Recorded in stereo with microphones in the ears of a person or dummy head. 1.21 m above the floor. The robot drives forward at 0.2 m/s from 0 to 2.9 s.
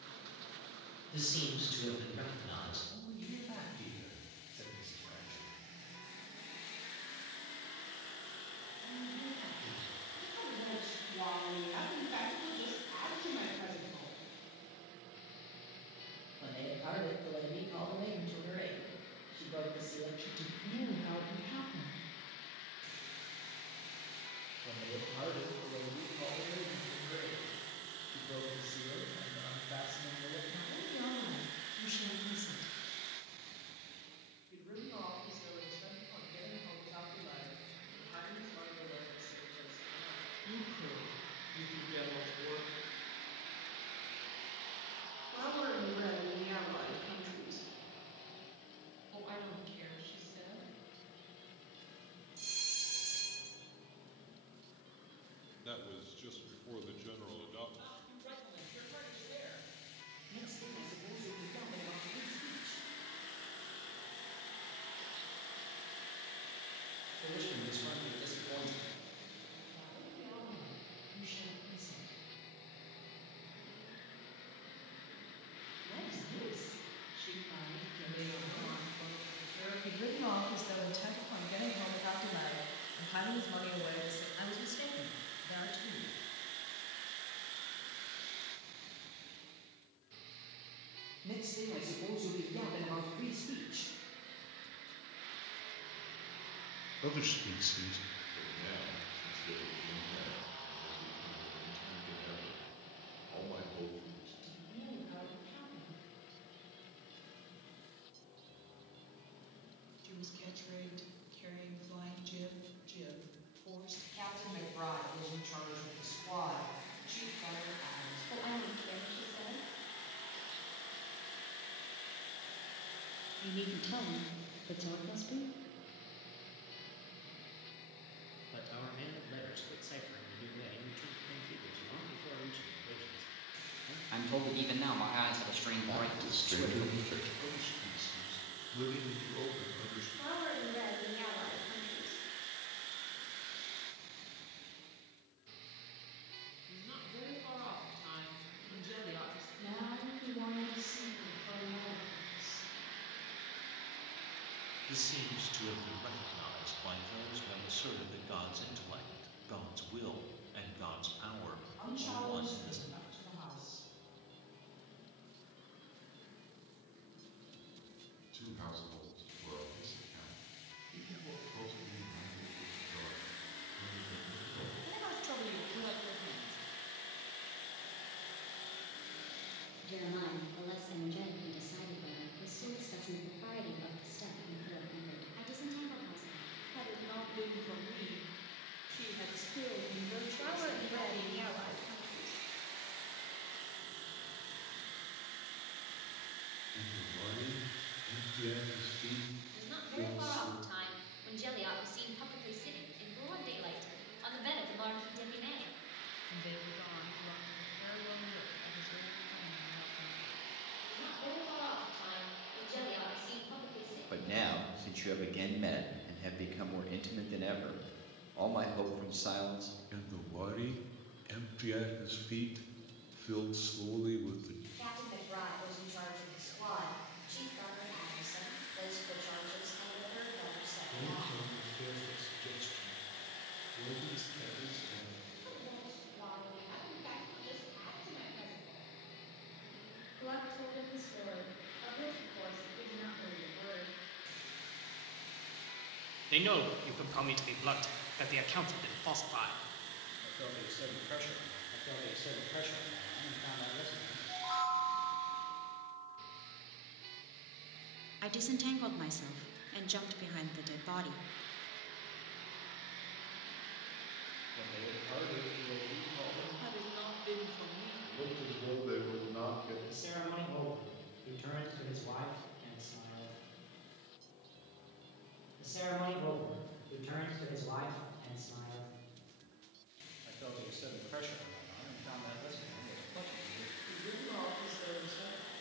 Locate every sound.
1.1 s a man speaking: 40° left (ahead or behind), 1.4 m; by 2.8 s 30° left (ahead or behind), 1.6 m
2.9 s a man speaking: 5° left (ahead or behind), 1.2 m
8.8 s a man speaking: 65° right (ahead or behind), 1.6 m
10.2 s a woman speaking: 20° right (ahead or behind), 2.5 m
16.4 s a man speaking: 15° right (ahead or behind), 1.2 m
20.2 s a woman speaking: 35° left (ahead or behind), 0.7 m
24.6 s a man speaking: 5° right (ahead or behind), 1.1 m
30.5 s a woman speaking: 65° left (ahead or behind), 1.1 m
34.5 s a woman speaking: 5° right (ahead or behind), 2.5 m
40.5 s a woman speaking: 55° right (ahead or behind), 2 m
45.3 s a woman speaking: 80° right, 2.5 m
49.1 s a woman speaking: 60° right (ahead or behind), 2 m
52.4 s a bell: 75° right (ahead or behind), 3 m
55.6 s a man speaking: centre (ahead or behind), 0.6 m
57.8 s a man speaking: 55° right (ahead or behind), 3 m
60.3 s a man speaking: 25° right (ahead or behind), 0.8 m
67.2 s a man speaking: 75° right (ahead or behind), 1.7 m
69.7 s a woman speaking: 15° right (ahead or behind), 3 m
75.8 s a woman speaking: 5° left (ahead or behind), 1.8 m
78.0 s a woman speaking: 50° right (ahead or behind), 1.6 m
79.8 s a woman speaking: 80° left, 0.8 m
84.4 s a woman speaking: 55° left (ahead or behind), 0.9 m
91.2 s a man speaking: 20° right (ahead or behind), 1.0 m
97.0 s a man speaking: 40° left (ahead or behind), 0.6 m
98.3 s a man speaking: 85° right, 1.2 m
104.2 s a woman speaking: 35° left (ahead or behind), 1.5 m
110.0 s a woman speaking: 75° right (ahead or behind), 1.5 m
114.1 s a woman speaking: centre (ahead or behind), 3 m
118.3 s a woman speaking: 20° left (ahead or behind), 1.4 m
123.4 s a woman speaking: 30° left (ahead or behind), 0.6 m
128.5 s a man speaking: 35° left (ahead or behind), 0.5 m
134.1 s a man speaking: 40° right (ahead or behind), 0.8 m
135.9 s a man speaking: 30° right (ahead or behind), 0.7 m
137.4 s a man speaking: 70° right (ahead or behind), 2.5 m
140.2 s a woman speaking: 10° left (ahead or behind), 2.5 m
146.7 s a woman speaking: 25° right (ahead or behind), 0.8 m
149.6 s a woman speaking: 40° right (ahead or behind), 2.5 m
154.9 s a man speaking: 60° right (ahead or behind), 0.8 m
161.8 s a woman speaking: centre (ahead or behind), 3 m
168.2 s a man speaking: 65° right (ahead or behind), 2 m
174.8 s a man speaking: 50° right (ahead or behind), 0.9 m
179.8 s a woman speaking: 35° left (ahead or behind), 0.9 m
185.4 s a woman speaking: 50° right (ahead or behind), 1.2 m
186.7 s a woman speaking: 15° left (ahead or behind), 0.9 m
190.4 s a woman speaking: 35° right (ahead or behind), 0.7 m
196.7 s a man speaking: 15° right (ahead or behind), 2.5 m
199.5 s a woman speaking: 85° right, 1.3 m
206.3 s a woman speaking: 85° left, 0.6 m
210.8 s a woman speaking: 40° left (ahead or behind), 1.4 m
214.1 s a man speaking: 50° right (ahead or behind), 0.8 m
219.9 s a man speaking: 10° right (ahead or behind), 0.6 m
224.8 s a woman speaking: 35° right (ahead or behind), 3 m
230.9 s a man speaking: 25° left (ahead or behind), 0.9 m
235.3 s a woman speaking: 25° right (ahead or behind), 2 m
240.2 s a woman speaking: 45° left (ahead or behind), 1.5 m
246.3 s a man speaking: 75° right (ahead or behind), 0.6 m
250.2 s a man speaking: 45° right (ahead or behind), 0.8 m
251.7 s a man speaking: 35° left (ahead or behind), 0.8 m
254.3 s a chime: 30° left (ahead or behind), 1.7 m
258.2 s a woman speaking: 60° right (ahead or behind), 0.6 m
264.6 s a man speaking: 40° right (ahead or behind), 1.0 m
266.6 s a woman speaking: 65° right (ahead or behind), 0.7 m
268.0 s a man speaking: 5° right (ahead or behind), 1.6 m
269.9 s a man speaking: 40° left (ahead or behind), 1.1 m
275.6 s a man speaking: 35° left (ahead or behind), 1.4 m
280.2 s a man speaking: 35° right (ahead or behind), 1.0 m
283.9 s a woman speaking: 80° right, 2 m